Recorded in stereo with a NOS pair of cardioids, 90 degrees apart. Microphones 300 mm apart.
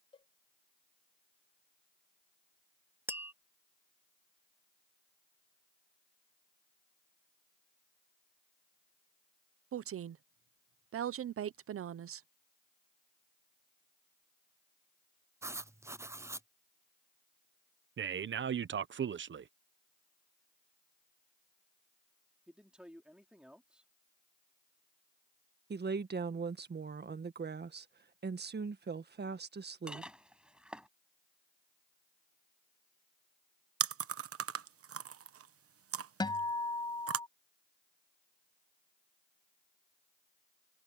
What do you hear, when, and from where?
0.1 s a cowbell: 20° left
3.1 s tapping: 10° right
9.7 s a woman speaking: 55° right
15.4 s writing: 10° right
18.0 s a man speaking: 45° right
22.5 s a man speaking: 5° right
25.7 s a woman speaking: 35° right
29.9 s dishes clattering: 5° right
33.8 s chewing: 55° right
36.2 s a guitar: 15° left